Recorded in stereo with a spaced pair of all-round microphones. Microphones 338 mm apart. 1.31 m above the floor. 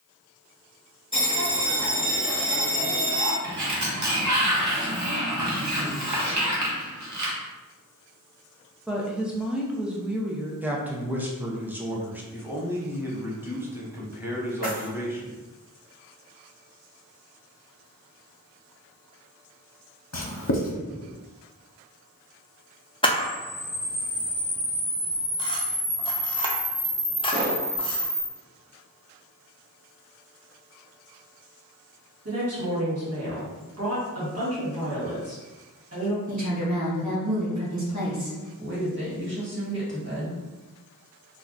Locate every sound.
1.1 s a bell: 55° right (ahead or behind), 1.3 m
3.4 s a sliding door: 55° right (ahead or behind), 0.7 m
8.9 s a woman speaking: 5° right (ahead or behind), 0.6 m
10.6 s a man speaking: 5° right (ahead or behind), 0.6 m
12.3 s a man speaking: 5° right (ahead or behind), 0.7 m
14.6 s keys jangling: 25° left (ahead or behind), 0.9 m
20.1 s writing: 50° left (ahead or behind), 0.7 m
23.0 s a camera shutter: 15° left (ahead or behind), 0.6 m
27.3 s a pop: 25° right (ahead or behind), 0.8 m
32.2 s a woman speaking: 45° right (ahead or behind), 1.4 m
36.3 s a woman speaking: 55° right (ahead or behind), 0.8 m
38.6 s a woman speaking: 35° right (ahead or behind), 1.5 m